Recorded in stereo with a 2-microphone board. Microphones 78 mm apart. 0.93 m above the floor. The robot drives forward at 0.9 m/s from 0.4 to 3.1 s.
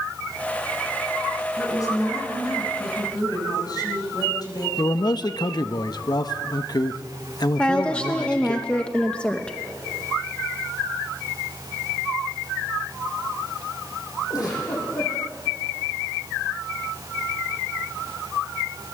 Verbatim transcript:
They were mostly country boys, rough, uncouth, and childishly inaccurate and absurd.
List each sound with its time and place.
1.6 s a woman speaking: 40° left (ahead or behind), 6 m; by 4.7 s 55° left (ahead or behind), 5 m
4.8 s a man speaking: 55° left (ahead or behind), 1.0 m
7.6 s a woman speaking: 15° left (ahead or behind), 1.0 m
14.3 s a giggle: 50° left (ahead or behind), 9.5 m